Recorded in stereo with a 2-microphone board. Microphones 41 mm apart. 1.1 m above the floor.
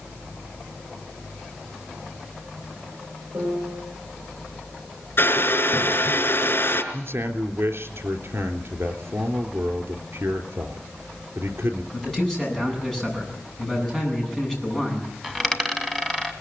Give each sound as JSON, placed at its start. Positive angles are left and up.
{"t": 3.3, "sound": "a piano", "side_deg": -50, "distance_m": 10.0}
{"t": 5.2, "sound": "a hair dryer", "side_deg": 65, "distance_m": 5.0}
{"t": 6.9, "sound": "a man speaking", "side_deg": -70, "distance_m": 3.5}
{"t": 11.9, "sound": "a man speaking", "side_deg": 5, "distance_m": 8.5}
{"t": 15.2, "sound": "a dropped coin", "side_deg": 0, "distance_m": 2.5}